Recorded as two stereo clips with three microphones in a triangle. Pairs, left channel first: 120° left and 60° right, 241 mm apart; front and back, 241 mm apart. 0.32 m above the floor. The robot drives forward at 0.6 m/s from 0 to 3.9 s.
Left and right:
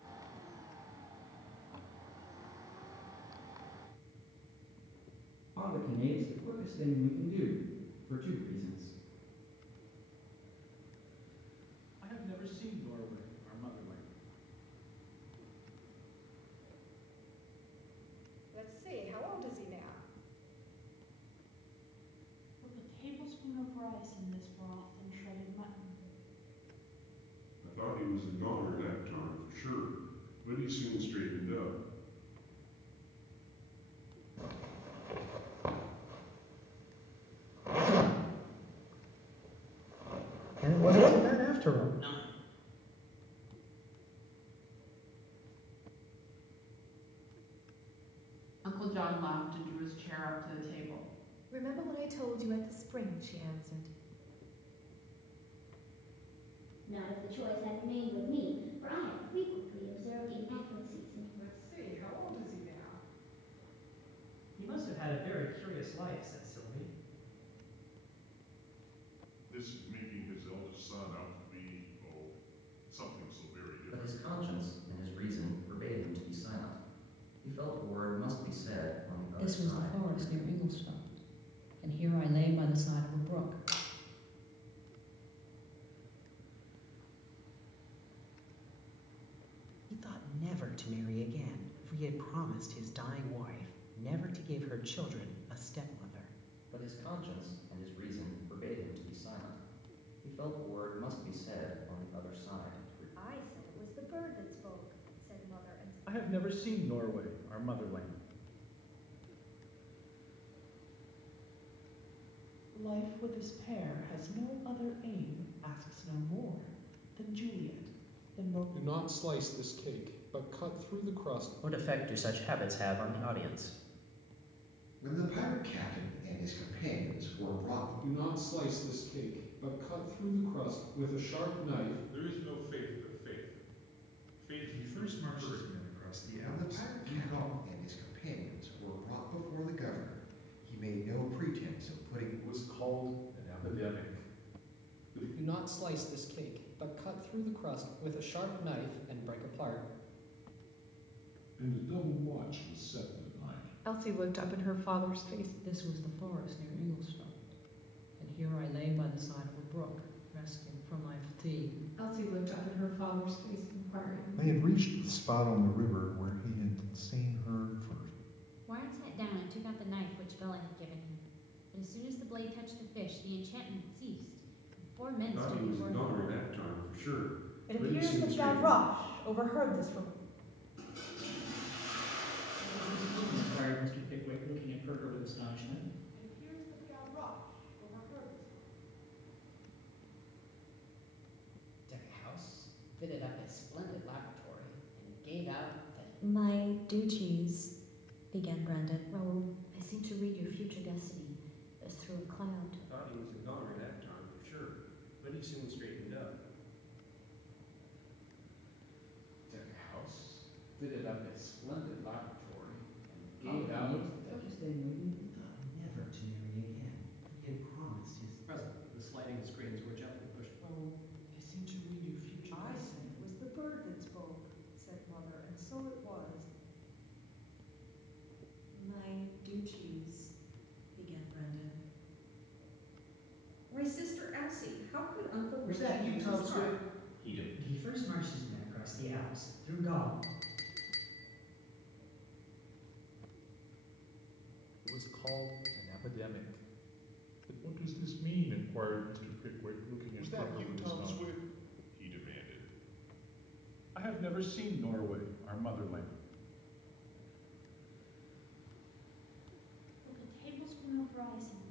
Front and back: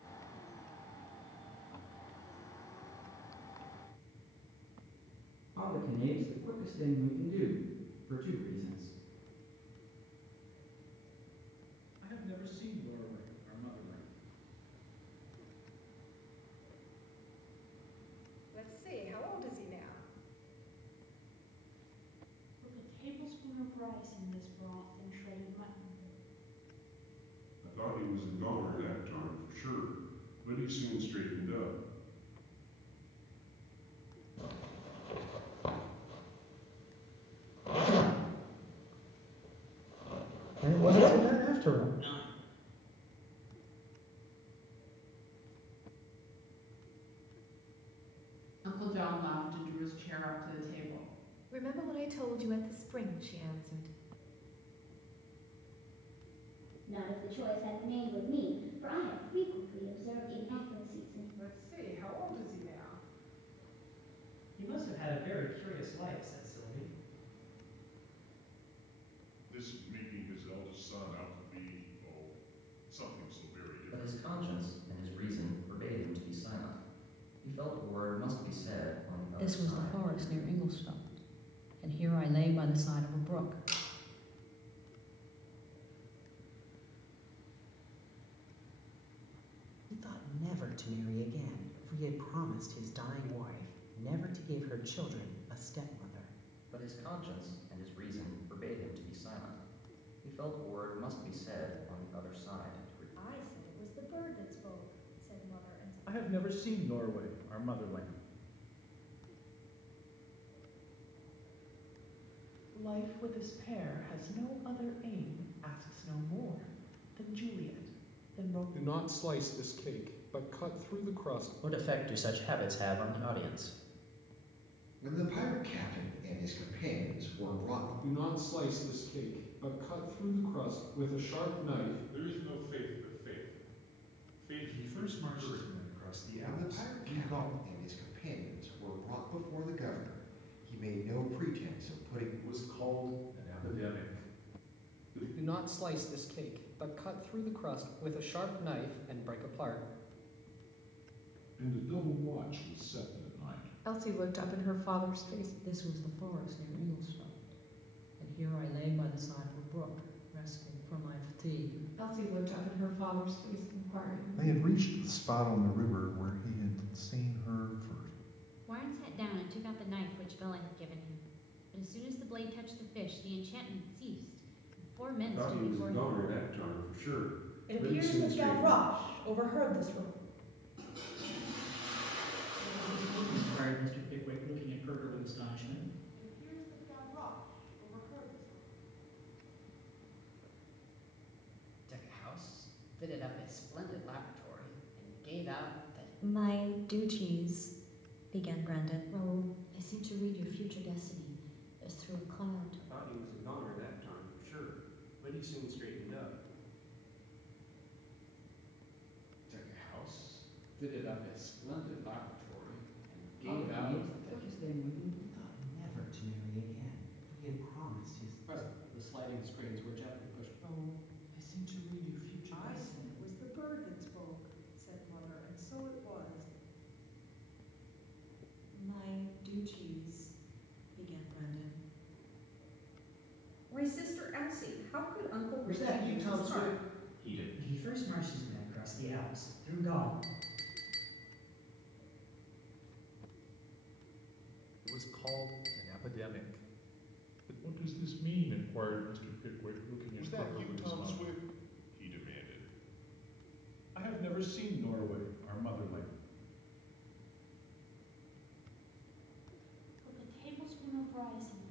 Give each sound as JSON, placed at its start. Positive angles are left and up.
{"t": 5.6, "sound": "a man speaking", "azimuth_deg": 180, "distance_m": 2.5}
{"t": 12.0, "sound": "a man speaking", "azimuth_deg": -155, "distance_m": 2.5}
{"t": 18.5, "sound": "a woman speaking", "azimuth_deg": -20, "distance_m": 1.0}
{"t": 22.6, "sound": "a woman speaking", "azimuth_deg": 180, "distance_m": 2.5}
{"t": 27.6, "sound": "a man speaking", "azimuth_deg": 155, "distance_m": 2.5}
{"t": 34.4, "sound": "a zipper", "azimuth_deg": 5, "distance_m": 1.0}
{"t": 40.6, "sound": "a man speaking", "azimuth_deg": -160, "distance_m": 0.9}
{"t": 42.0, "sound": "a man speaking", "azimuth_deg": -130, "distance_m": 3.0}
{"t": 48.6, "sound": "a woman speaking", "azimuth_deg": -145, "distance_m": 2.5}
{"t": 51.5, "sound": "a woman speaking", "azimuth_deg": -105, "distance_m": 1.0}
{"t": 56.9, "sound": "a woman speaking", "azimuth_deg": 145, "distance_m": 3.0}
{"t": 61.4, "sound": "a woman speaking", "azimuth_deg": 95, "distance_m": 1.7}
{"t": 64.6, "sound": "a man speaking", "azimuth_deg": 45, "distance_m": 2.0}
{"t": 69.5, "sound": "a man speaking", "azimuth_deg": -160, "distance_m": 3.0}
{"t": 73.9, "sound": "a man speaking", "azimuth_deg": -125, "distance_m": 4.0}
{"t": 79.4, "sound": "a woman speaking", "azimuth_deg": -95, "distance_m": 1.4}
{"t": 83.7, "sound": "a camera shutter", "azimuth_deg": 130, "distance_m": 1.3}
{"t": 89.9, "sound": "a woman speaking", "azimuth_deg": -145, "distance_m": 0.9}
{"t": 96.7, "sound": "a man speaking", "azimuth_deg": 90, "distance_m": 1.6}
{"t": 103.2, "sound": "a woman speaking", "azimuth_deg": 10, "distance_m": 1.4}
{"t": 106.1, "sound": "a man speaking", "azimuth_deg": 55, "distance_m": 0.8}
{"t": 112.7, "sound": "a woman speaking", "azimuth_deg": 80, "distance_m": 1.7}
{"t": 118.7, "sound": "a man speaking", "azimuth_deg": -65, "distance_m": 0.9}
{"t": 121.6, "sound": "a man speaking", "azimuth_deg": -130, "distance_m": 1.0}
{"t": 125.0, "sound": "a man speaking", "azimuth_deg": 135, "distance_m": 4.0}
{"t": 128.0, "sound": "a man speaking", "azimuth_deg": 80, "distance_m": 2.5}
{"t": 132.1, "sound": "a man speaking", "azimuth_deg": 105, "distance_m": 4.0}
{"t": 134.6, "sound": "a man speaking", "azimuth_deg": 120, "distance_m": 1.9}
{"t": 136.4, "sound": "a man speaking", "azimuth_deg": 135, "distance_m": 1.9}
{"t": 142.4, "sound": "a man speaking", "azimuth_deg": 140, "distance_m": 4.0}
{"t": 145.4, "sound": "a man speaking", "azimuth_deg": -100, "distance_m": 1.2}
{"t": 151.6, "sound": "a man speaking", "azimuth_deg": 100, "distance_m": 3.5}
{"t": 153.8, "sound": "a woman speaking", "azimuth_deg": 50, "distance_m": 0.8}
{"t": 155.6, "sound": "a woman speaking", "azimuth_deg": -135, "distance_m": 1.3}
{"t": 162.0, "sound": "a woman speaking", "azimuth_deg": 120, "distance_m": 4.5}
{"t": 164.4, "sound": "a man speaking", "azimuth_deg": 60, "distance_m": 1.0}
{"t": 168.7, "sound": "a woman speaking", "azimuth_deg": -105, "distance_m": 0.9}
{"t": 175.2, "sound": "a man speaking", "azimuth_deg": 140, "distance_m": 3.5}
{"t": 177.7, "sound": "a woman speaking", "azimuth_deg": -170, "distance_m": 1.5}
{"t": 180.8, "sound": "a toilet flushing", "azimuth_deg": 110, "distance_m": 2.0}
{"t": 182.6, "sound": "a man speaking", "azimuth_deg": 165, "distance_m": 4.0}
{"t": 186.2, "sound": "a woman speaking", "azimuth_deg": 75, "distance_m": 3.5}
{"t": 191.9, "sound": "a man speaking", "azimuth_deg": 85, "distance_m": 1.1}
{"t": 196.2, "sound": "a woman speaking", "azimuth_deg": 80, "distance_m": 0.9}
{"t": 199.1, "sound": "a woman speaking", "azimuth_deg": 5, "distance_m": 1.2}
{"t": 202.8, "sound": "a man speaking", "azimuth_deg": 105, "distance_m": 2.0}
{"t": 209.5, "sound": "a man speaking", "azimuth_deg": -165, "distance_m": 4.5}
{"t": 213.4, "sound": "a man speaking", "azimuth_deg": 55, "distance_m": 4.0}
{"t": 215.2, "sound": "a woman speaking", "azimuth_deg": -90, "distance_m": 2.5}
{"t": 218.5, "sound": "a man speaking", "azimuth_deg": -115, "distance_m": 2.0}
{"t": 220.6, "sound": "a woman speaking", "azimuth_deg": 65, "distance_m": 1.8}
{"t": 222.5, "sound": "a woman speaking", "azimuth_deg": 55, "distance_m": 1.9}
{"t": 228.7, "sound": "a woman speaking", "azimuth_deg": -115, "distance_m": 2.5}
{"t": 233.7, "sound": "a woman speaking", "azimuth_deg": -80, "distance_m": 1.3}
{"t": 235.7, "sound": "a man speaking", "azimuth_deg": 110, "distance_m": 3.5}
{"t": 237.6, "sound": "a man speaking", "azimuth_deg": -130, "distance_m": 4.0}
{"t": 240.2, "sound": "a clink", "azimuth_deg": 45, "distance_m": 0.7}
{"t": 244.8, "sound": "a man speaking", "azimuth_deg": 90, "distance_m": 0.9}
{"t": 247.6, "sound": "a man speaking", "azimuth_deg": -20, "distance_m": 1.1}
{"t": 250.2, "sound": "a man speaking", "azimuth_deg": -30, "distance_m": 1.1}
{"t": 253.9, "sound": "a man speaking", "azimuth_deg": 35, "distance_m": 1.3}
{"t": 260.1, "sound": "a woman speaking", "azimuth_deg": 120, "distance_m": 1.9}